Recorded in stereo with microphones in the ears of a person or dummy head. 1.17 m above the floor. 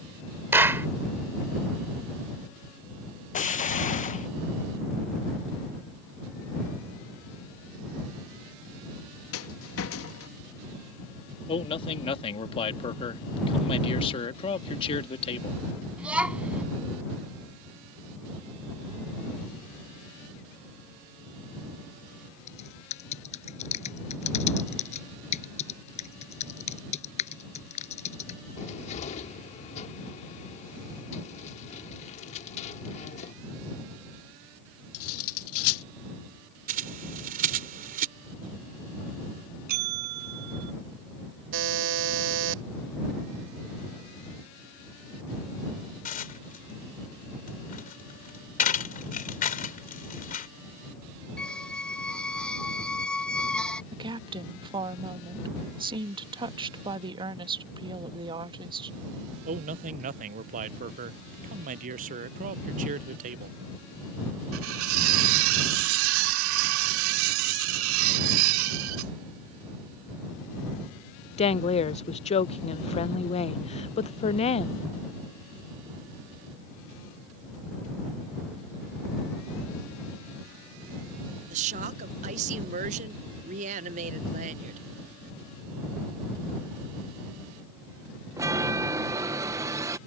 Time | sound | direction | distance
0.5 | a clap | 15° right (ahead or behind) | ?
3.3 | an explosion | 40° left (ahead or behind) | ?
9.3 | a rattle | 75° left (ahead or behind) | ?
11.5 | a man speaking | 35° left (ahead or behind) | ?
16.0 | a child speaking | 10° right (ahead or behind) | ?
22.5 | typing on a keyboard | 40° left (ahead or behind) | ?
28.6 | a cupboard door | 45° left (ahead or behind) | ?
34.9 | cutlery clinking | 70° left (ahead or behind) | ?
36.7 | a bird | 50° right (ahead or behind) | ?
39.7 | a bell | 50° right (ahead or behind) | ?
41.5 | a buzzer | 65° right (ahead or behind) | ?
46.0 | dishes clattering | 45° left (ahead or behind) | ?
51.4 | a squeak | 10° left (ahead or behind) | ?
53.9 | a woman speaking | 30° right (ahead or behind) | ?
59.5 | a man speaking | 45° right (ahead or behind) | ?
64.5 | cutlery clinking | 80° right | ?
71.4 | a woman speaking | 30° left (ahead or behind) | ?
81.5 | a woman speaking | 40° right (ahead or behind) | ?
88.4 | a chime | 20° right (ahead or behind) | ?